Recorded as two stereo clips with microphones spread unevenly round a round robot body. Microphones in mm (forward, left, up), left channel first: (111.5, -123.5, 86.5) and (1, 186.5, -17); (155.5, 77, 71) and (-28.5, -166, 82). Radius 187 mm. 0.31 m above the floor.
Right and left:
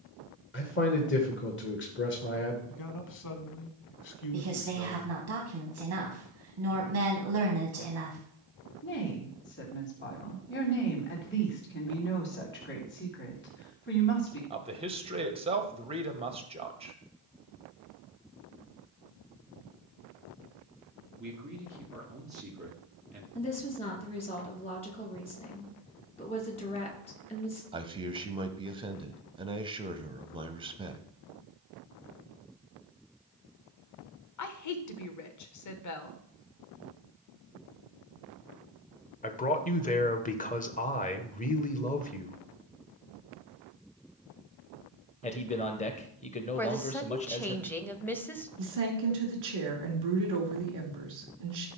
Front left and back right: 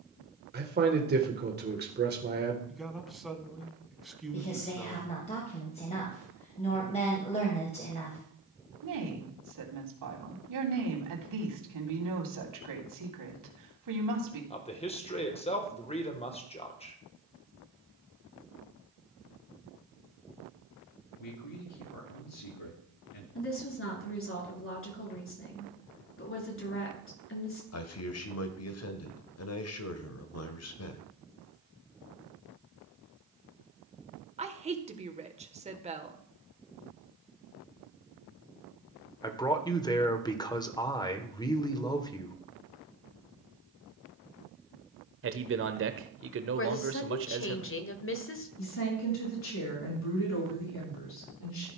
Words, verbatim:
I find it difficult to express my ab- suddenly. Excuse because me, they have no documents enough, nor men learned enough. Nay, said Miss Byon, your name at least can be no such great secret, for you must be. Of the history itself, the reader must judge. We agree to keep our own secret, and this was not the result of logical reasoning, but was a direct and mis- I fear she might be offended, and I assured her of my respect. I hate to be rich, said Belle. I brought you there because I really love you. Had he been on deck, he could no For longer so much as changing of Missus He sank into the chair and brooded over the embers, and she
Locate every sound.
0.5 s a man speaking: 125° right, 1.7 m
2.7 s a man speaking: 35° right, 3 m
4.3 s a woman speaking: 120° left, 2 m
8.8 s a woman speaking: 135° right, 3.5 m
14.5 s a man speaking: 105° left, 1.7 m
21.2 s a man speaking: 45° left, 6.5 m
23.4 s a woman speaking: 5° left, 5.5 m
27.7 s a man speaking: 55° left, 1.3 m
34.4 s a woman speaking: 75° right, 1.6 m
39.2 s a man speaking: 5° left, 1.5 m
45.2 s a man speaking: 155° right, 1.2 m
46.6 s a woman speaking: 30° left, 1.4 m
48.6 s a woman speaking: 100° left, 5 m